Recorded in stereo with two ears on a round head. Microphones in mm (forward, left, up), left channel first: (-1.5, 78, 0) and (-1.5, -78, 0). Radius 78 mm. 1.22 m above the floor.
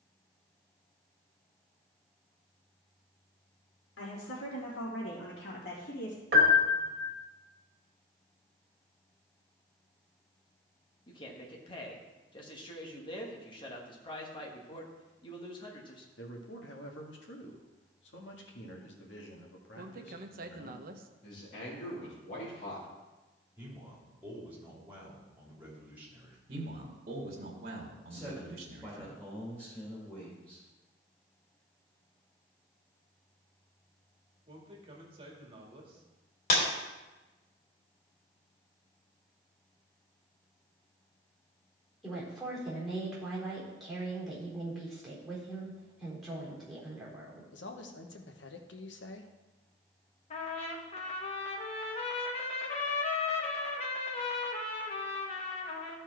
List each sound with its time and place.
4.0 s a woman speaking: 80° left, 2.5 m; by 6.2 s 50° left (ahead or behind), 1.8 m
6.3 s a piano: 60° right (ahead or behind), 1.6 m
11.1 s a man speaking: 30° left (ahead or behind), 1.5 m
16.2 s a man speaking: 75° left (ahead or behind), 1.7 m
19.8 s a man speaking: 55° right (ahead or behind), 1.0 m
21.2 s a man speaking: 40° left (ahead or behind), 2.5 m
23.6 s a man speaking: 10° right (ahead or behind), 3 m
26.5 s a man speaking: 55° right (ahead or behind), 1.8 m
28.1 s a man speaking: 10° left (ahead or behind), 3.5 m
34.5 s a man speaking: 30° right (ahead or behind), 1.8 m
36.5 s breaking glass: 55° left (ahead or behind), 2.5 m
42.0 s a woman speaking: centre (ahead or behind), 4 m
47.5 s a man speaking: 75° left (ahead or behind), 1.1 m
50.3 s a trumpet: 35° left (ahead or behind), 1.1 m